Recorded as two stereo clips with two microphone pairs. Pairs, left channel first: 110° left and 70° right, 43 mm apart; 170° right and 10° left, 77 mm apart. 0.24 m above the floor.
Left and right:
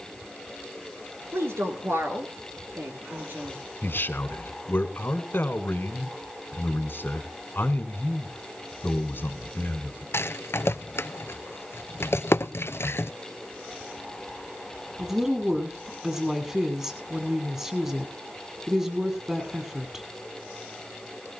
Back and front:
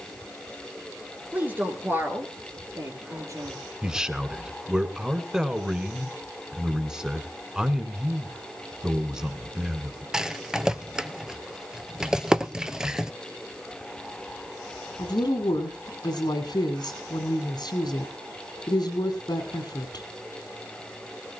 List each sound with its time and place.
1.3 s a woman speaking: 60° right, 4.5 m; by 3.6 s 30° right, 5 m
3.8 s a man speaking: 90° left, 2 m
10.1 s a rattle: 90° left, 0.7 m
15.0 s a woman speaking: 145° right, 6 m